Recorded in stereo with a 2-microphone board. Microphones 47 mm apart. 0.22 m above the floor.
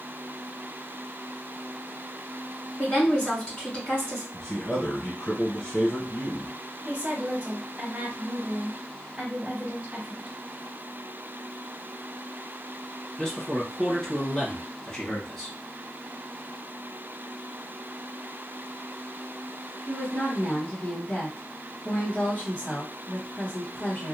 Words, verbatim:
He then resolved to treat Augustus. The other he crippled the favored you. He said little, and that moving, and with evident effort. Just before a quarter to eleven that she heard this. He was not a man to be in debt, or indulge himself with present pleasure.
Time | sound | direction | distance
2.8 | a woman speaking | 35° left (ahead or behind) | 2.5 m
4.3 | a man speaking | 30° left (ahead or behind) | 3 m
6.8 | a woman speaking | 25° right (ahead or behind) | 1.0 m
13.2 | a man speaking | 15° left (ahead or behind) | 2.5 m
19.9 | a woman speaking | 25° left (ahead or behind) | 1.3 m